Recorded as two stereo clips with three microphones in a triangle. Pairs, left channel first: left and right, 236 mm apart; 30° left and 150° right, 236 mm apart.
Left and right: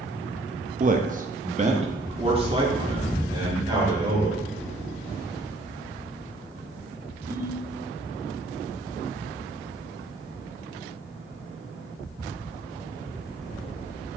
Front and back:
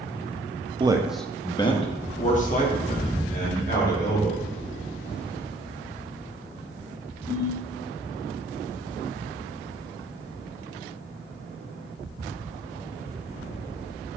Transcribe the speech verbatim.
Legs bent or slightly bent and out at elbow.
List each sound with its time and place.
0.8 s a man speaking: 100° right, 0.6 m; by 4.5 s 20° right, 3 m
7.3 s a ringtone: 50° right, 3 m